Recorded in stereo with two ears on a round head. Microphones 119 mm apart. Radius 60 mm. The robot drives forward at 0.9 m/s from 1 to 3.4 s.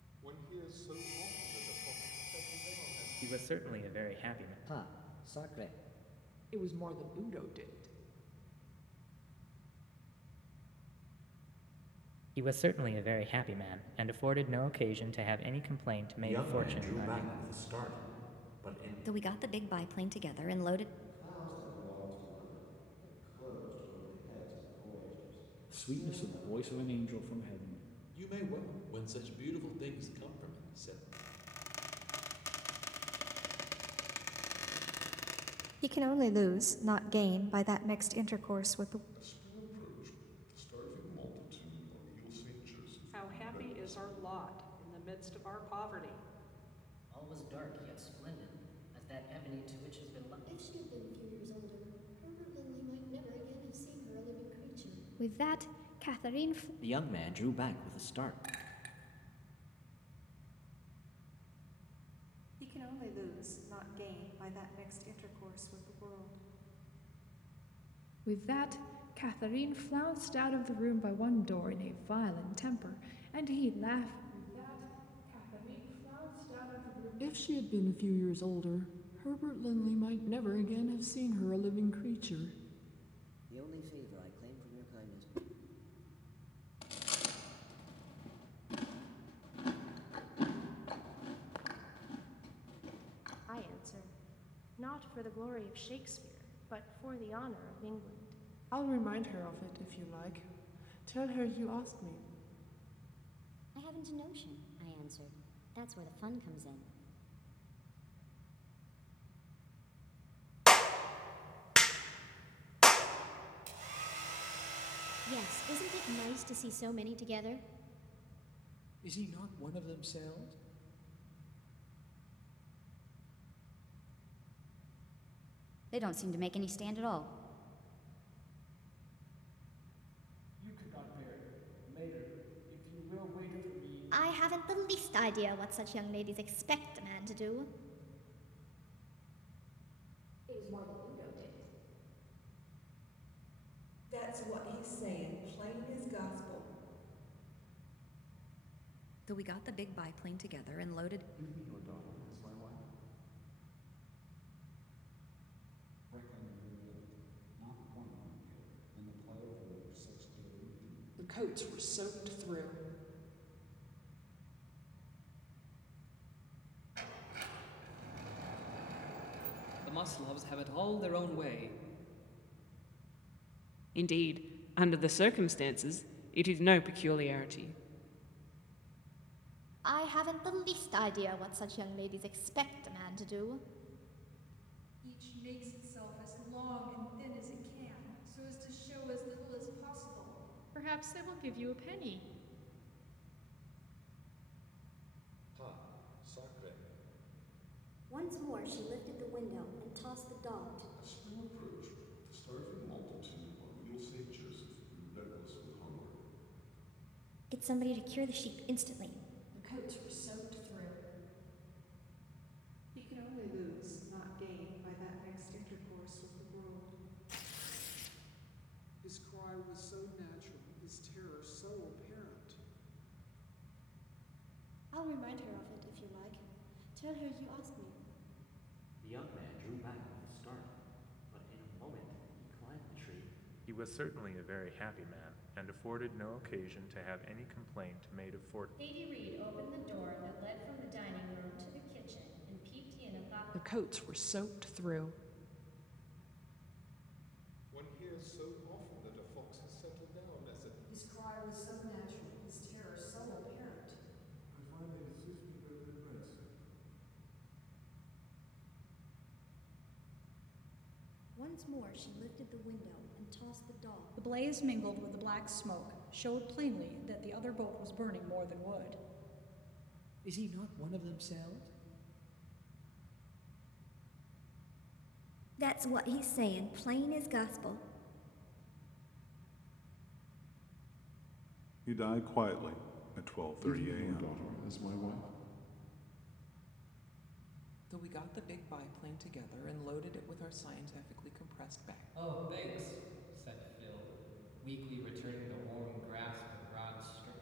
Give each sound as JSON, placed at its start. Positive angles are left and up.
{"t": 0.2, "sound": "a man speaking", "side_deg": -35, "distance_m": 3.5}
{"t": 3.2, "sound": "a man speaking", "side_deg": -60, "distance_m": 1.2}
{"t": 4.7, "sound": "a man speaking", "side_deg": 30, "distance_m": 1.0}
{"t": 6.5, "sound": "a woman speaking", "side_deg": -10, "distance_m": 1.1}
{"t": 12.4, "sound": "a man speaking", "side_deg": -45, "distance_m": 0.7}
{"t": 16.2, "sound": "a man speaking", "side_deg": -20, "distance_m": 4.0}
{"t": 19.1, "sound": "a woman speaking", "side_deg": 55, "distance_m": 0.9}
{"t": 20.9, "sound": "a man speaking", "side_deg": 45, "distance_m": 8.5}
{"t": 25.7, "sound": "a man speaking", "side_deg": 40, "distance_m": 1.4}
{"t": 28.1, "sound": "a man speaking", "side_deg": 55, "distance_m": 3.0}
{"t": 31.1, "sound": "a squeak", "side_deg": 25, "distance_m": 1.1}
{"t": 35.8, "sound": "a woman speaking", "side_deg": -25, "distance_m": 0.6}
{"t": 39.1, "sound": "a man speaking", "side_deg": 90, "distance_m": 4.5}
{"t": 43.1, "sound": "a woman speaking", "side_deg": 5, "distance_m": 3.0}
{"t": 47.1, "sound": "a man speaking", "side_deg": -5, "distance_m": 5.0}
{"t": 50.5, "sound": "a woman speaking", "side_deg": -55, "distance_m": 5.5}
{"t": 55.2, "sound": "a woman speaking", "side_deg": 60, "distance_m": 0.6}
{"t": 56.8, "sound": "a man speaking", "side_deg": 50, "distance_m": 1.2}
{"t": 58.4, "sound": "a clink", "side_deg": -60, "distance_m": 1.9}
{"t": 62.6, "sound": "a woman speaking", "side_deg": -20, "distance_m": 3.0}
{"t": 68.3, "sound": "a woman speaking", "side_deg": 70, "distance_m": 1.1}
{"t": 74.3, "sound": "a woman speaking", "side_deg": -45, "distance_m": 6.0}
{"t": 77.2, "sound": "a woman speaking", "side_deg": 15, "distance_m": 0.9}
{"t": 83.5, "sound": "a man speaking", "side_deg": -30, "distance_m": 1.9}
{"t": 85.3, "sound": "a whoosh", "side_deg": -20, "distance_m": 0.9}
{"t": 86.8, "sound": "chewing", "side_deg": 40, "distance_m": 1.7}
{"t": 93.5, "sound": "a woman speaking", "side_deg": 10, "distance_m": 1.8}
{"t": 98.7, "sound": "a woman speaking", "side_deg": 15, "distance_m": 1.7}
{"t": 103.8, "sound": "a woman speaking", "side_deg": -35, "distance_m": 1.1}
{"t": 110.7, "sound": "a clap", "side_deg": 5, "distance_m": 1.1}
{"t": 113.7, "sound": "a hair dryer", "side_deg": -65, "distance_m": 6.5}
{"t": 115.3, "sound": "a woman speaking", "side_deg": -50, "distance_m": 0.9}
{"t": 119.0, "sound": "a man speaking", "side_deg": 35, "distance_m": 1.4}
{"t": 125.9, "sound": "a woman speaking", "side_deg": 0, "distance_m": 0.8}
{"t": 130.6, "sound": "a man speaking", "side_deg": -30, "distance_m": 6.0}
{"t": 134.1, "sound": "a woman speaking", "side_deg": -55, "distance_m": 1.0}
{"t": 140.5, "sound": "a woman speaking", "side_deg": -35, "distance_m": 4.5}
{"t": 144.1, "sound": "a woman speaking", "side_deg": 55, "distance_m": 6.0}
{"t": 149.3, "sound": "a woman speaking", "side_deg": 75, "distance_m": 0.9}
{"t": 151.3, "sound": "a man speaking", "side_deg": 0, "distance_m": 4.0}
{"t": 156.1, "sound": "a man speaking", "side_deg": -50, "distance_m": 6.5}
{"t": 161.2, "sound": "a woman speaking", "side_deg": -35, "distance_m": 3.0}
{"t": 166.9, "sound": "a sliding door", "side_deg": -75, "distance_m": 4.0}
{"t": 169.9, "sound": "a man speaking", "side_deg": 55, "distance_m": 1.9}
{"t": 173.9, "sound": "a woman speaking", "side_deg": 50, "distance_m": 0.6}
{"t": 179.8, "sound": "a woman speaking", "side_deg": -35, "distance_m": 1.1}
{"t": 185.0, "sound": "a woman speaking", "side_deg": -75, "distance_m": 7.5}
{"t": 190.8, "sound": "a woman speaking", "side_deg": -70, "distance_m": 1.7}
{"t": 195.6, "sound": "a man speaking", "side_deg": -40, "distance_m": 4.0}
{"t": 198.1, "sound": "a woman speaking", "side_deg": -20, "distance_m": 4.0}
{"t": 201.0, "sound": "a man speaking", "side_deg": 45, "distance_m": 8.0}
{"t": 207.5, "sound": "a woman speaking", "side_deg": -55, "distance_m": 2.0}
{"t": 209.5, "sound": "a woman speaking", "side_deg": -40, "distance_m": 8.0}
{"t": 212.9, "sound": "a woman speaking", "side_deg": -80, "distance_m": 3.0}
{"t": 217.3, "sound": "tearing paper", "side_deg": 65, "distance_m": 2.0}
{"t": 219.0, "sound": "a woman speaking", "side_deg": 90, "distance_m": 2.0}
{"t": 224.9, "sound": "a woman speaking", "side_deg": -50, "distance_m": 2.5}
{"t": 229.0, "sound": "a man speaking", "side_deg": 15, "distance_m": 3.5}
{"t": 233.7, "sound": "a man speaking", "side_deg": -5, "distance_m": 1.2}
{"t": 238.8, "sound": "a woman speaking", "side_deg": -60, "distance_m": 6.5}
{"t": 243.5, "sound": "a woman speaking", "side_deg": -5, "distance_m": 0.7}
{"t": 247.7, "sound": "a man speaking", "side_deg": 70, "distance_m": 4.0}
{"t": 250.9, "sound": "a woman speaking", "side_deg": 40, "distance_m": 8.0}
{"t": 254.5, "sound": "a man speaking", "side_deg": -40, "distance_m": 8.0}
{"t": 261.4, "sound": "a woman speaking", "side_deg": 70, "distance_m": 2.5}
{"t": 264.2, "sound": "a woman speaking", "side_deg": -65, "distance_m": 1.7}
{"t": 270.2, "sound": "a man speaking", "side_deg": -50, "distance_m": 1.3}
{"t": 275.6, "sound": "a woman speaking", "side_deg": 70, "distance_m": 0.9}
{"t": 281.9, "sound": "a man speaking", "side_deg": 15, "distance_m": 1.2}
{"t": 283.6, "sound": "a man speaking", "side_deg": 70, "distance_m": 1.9}
{"t": 287.9, "sound": "a woman speaking", "side_deg": 35, "distance_m": 1.6}
{"t": 292.1, "sound": "a man speaking", "side_deg": -50, "distance_m": 7.5}